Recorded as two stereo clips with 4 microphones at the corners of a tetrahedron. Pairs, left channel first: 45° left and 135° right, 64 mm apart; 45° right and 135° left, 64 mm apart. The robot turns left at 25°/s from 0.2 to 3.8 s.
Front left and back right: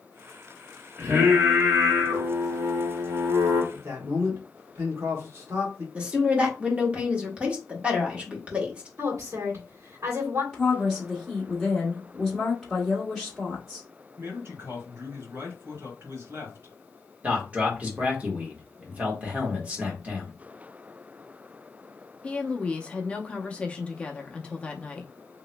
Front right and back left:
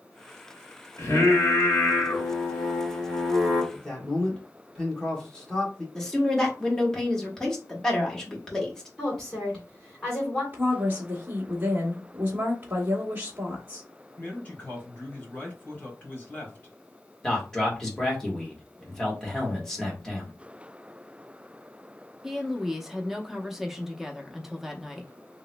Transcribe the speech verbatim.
At that moment, Pencroft stopped. The sooner that window pane is replaced, the better I shall be pleased. How absurd. As if one progress of the heat within was marked by yellowish spots. Merjikov drew his right foot up to his left. Doc dropped his bracky-weed and felt the helmet snap down. He and Louise had no conversation together until that night.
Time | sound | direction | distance
1.0 | singing | 75° right | 1.6 m
3.7 | a man speaking | 120° right | 1.2 m
6.0 | a woman speaking | 110° right | 1.0 m
9.0 | a woman speaking | 130° right | 1.8 m
10.5 | a woman speaking | 125° left | 1.1 m
14.2 | a man speaking | 105° right | 2 m
17.2 | a man speaking | 115° right | 1.1 m
22.2 | a woman speaking | 60° left | 0.6 m